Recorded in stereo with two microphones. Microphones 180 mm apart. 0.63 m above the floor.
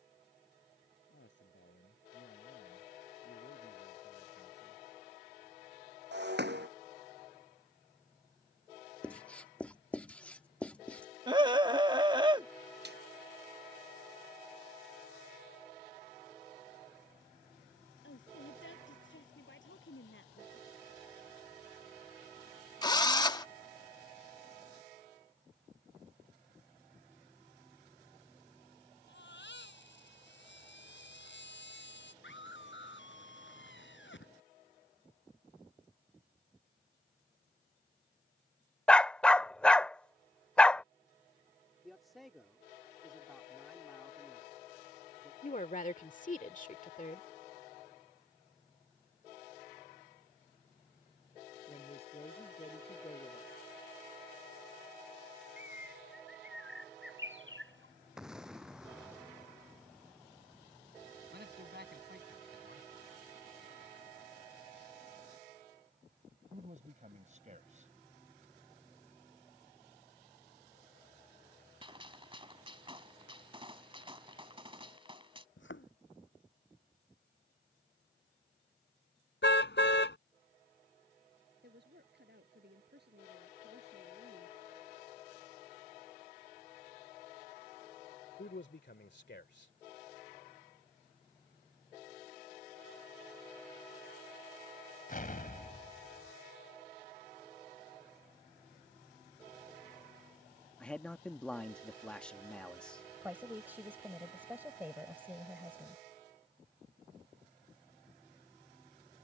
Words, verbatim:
Listen, darling, you are young. You will be ready for your future. The Otsego is about nine miles in length. You are rather conceited, shrieked a third. When his blaze is ready to go with it. Let us go back and fight them, Food was becoming scarce. There was work cut out for the impersonator of Commissioner Lee. Food was becoming scarce. I had not been blind to the flashing malice. Twice a week she was permitted the special favor of seeing her husband.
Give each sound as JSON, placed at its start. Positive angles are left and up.
{"t": 1.1, "sound": "a man speaking", "side_deg": 75}
{"t": 6.1, "sound": "breaking glass", "side_deg": -65}
{"t": 9.0, "sound": "writing", "side_deg": 5}
{"t": 11.3, "sound": "a scream", "side_deg": -25}
{"t": 12.8, "sound": "a snare drum", "side_deg": -60}
{"t": 18.0, "sound": "a woman speaking", "side_deg": 80}
{"t": 22.8, "sound": "a drill", "side_deg": 20}
{"t": 29.1, "sound": "a baby crying", "side_deg": 70}
{"t": 32.2, "sound": "a scream", "side_deg": 80}
{"t": 38.9, "sound": "a dog barking", "side_deg": 5}
{"t": 41.8, "sound": "a man speaking", "side_deg": 0}
{"t": 45.4, "sound": "a woman speaking", "side_deg": 40}
{"t": 51.7, "sound": "a woman speaking", "side_deg": 30}
{"t": 55.6, "sound": "a bird", "side_deg": -85}
{"t": 58.2, "sound": "an explosion", "side_deg": -5}
{"t": 61.3, "sound": "a man speaking", "side_deg": -60}
{"t": 66.5, "sound": "a man speaking", "side_deg": -40}
{"t": 71.8, "sound": "a gunshot", "side_deg": -25}
{"t": 75.6, "sound": "a thud", "side_deg": 85}
{"t": 79.4, "sound": "a car horn", "side_deg": 70}
{"t": 81.6, "sound": "a woman speaking", "side_deg": -60}
{"t": 88.4, "sound": "a man speaking", "side_deg": 65}
{"t": 95.1, "sound": "an explosion", "side_deg": 45}
{"t": 100.8, "sound": "a man speaking", "side_deg": 5}
{"t": 103.2, "sound": "a woman speaking", "side_deg": -10}